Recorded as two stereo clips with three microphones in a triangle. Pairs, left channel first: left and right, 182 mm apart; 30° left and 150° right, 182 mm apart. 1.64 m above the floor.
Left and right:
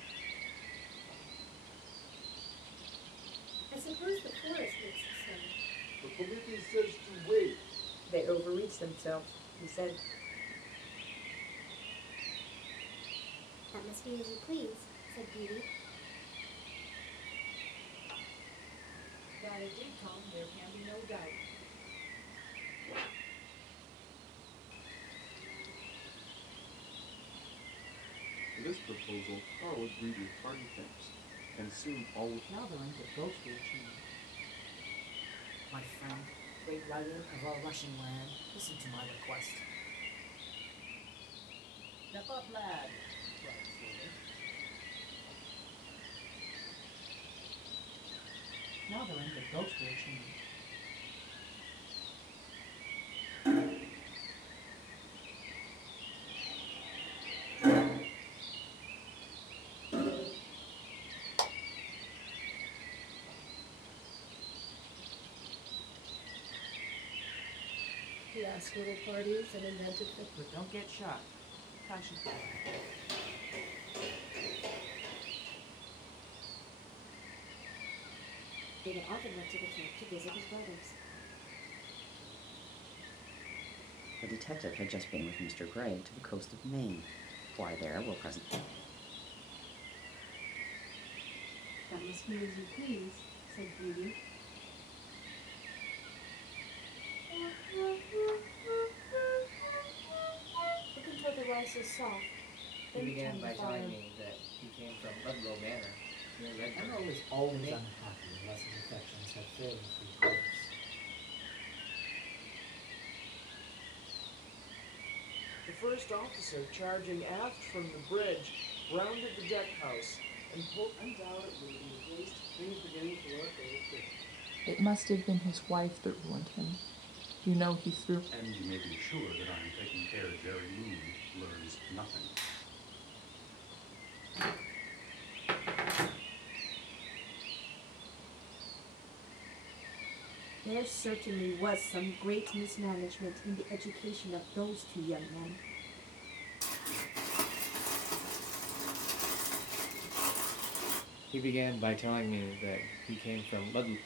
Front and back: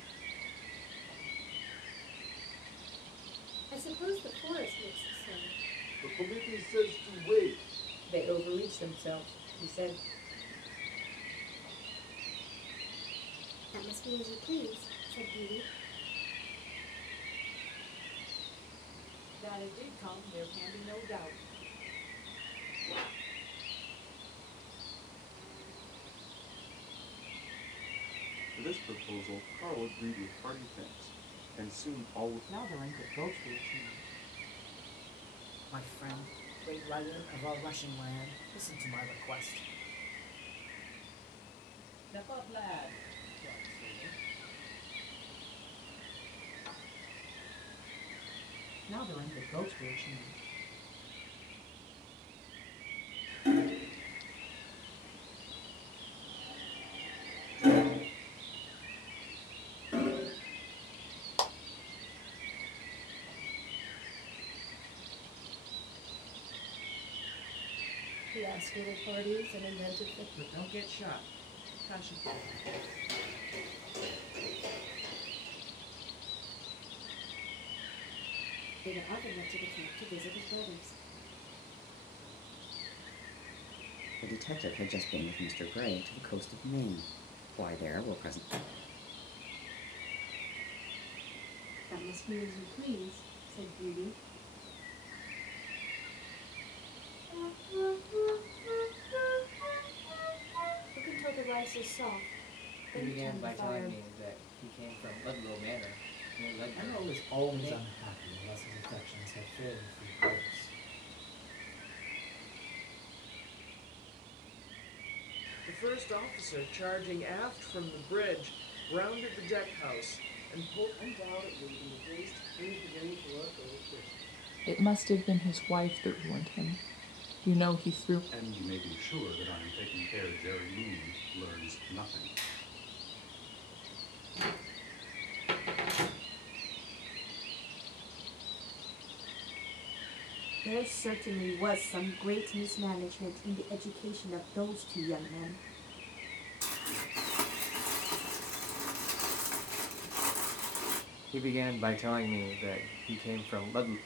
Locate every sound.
3.7 s a woman speaking: 75° right, 1.0 m
6.0 s a man speaking: 35° right, 2.0 m
8.1 s a woman speaking: 165° left, 1.2 m
13.7 s a woman speaking: 10° left, 1.0 m
19.4 s a woman speaking: 50° right, 1.5 m
22.9 s a whoosh: 35° right, 1.2 m
28.6 s a man speaking: 135° left, 1.0 m
32.5 s a woman speaking: 55° right, 2.5 m
35.7 s a man speaking: 50° right, 1.8 m
42.1 s a man speaking: 5° right, 1.6 m
48.9 s a woman speaking: 55° right, 2 m
53.5 s hammering: 155° right, 1.2 m
59.9 s hammering: 130° left, 1.6 m
61.4 s a clap: 80° left, 1.0 m
68.3 s a woman speaking: 105° right, 0.9 m
70.4 s a woman speaking: 15° left, 1.2 m
72.2 s footsteps: 90° right, 1.8 m; by 75.6 s 150° left, 1.9 m
78.8 s a woman speaking: 20° left, 0.9 m
84.2 s a man speaking: 5° left, 0.6 m
88.5 s a microwave: 135° left, 0.5 m
91.9 s a woman speaking: 130° left, 1.3 m
97.3 s a flute: 135° left, 1.9 m
101.0 s a woman speaking: 50° left, 0.9 m
103.0 s a man speaking: 15° right, 2.5 m
106.8 s a man speaking: 30° right, 1.9 m
110.2 s a piano: 30° right, 2.5 m
115.7 s a woman speaking: 35° left, 0.8 m
121.0 s a woman speaking: 15° right, 1.9 m
122.6 s a man speaking: 155° left, 1.3 m
124.7 s a woman speaking: 30° right, 0.5 m
128.3 s a man speaking: 40° right, 2 m
132.4 s a finger snap: 175° right, 1.2 m
134.4 s a cupboard door: 165° right, 0.9 m
140.7 s a woman speaking: 70° right, 1.4 m
146.6 s crumpling: 145° left, 1.4 m
151.3 s a man speaking: 135° left, 0.7 m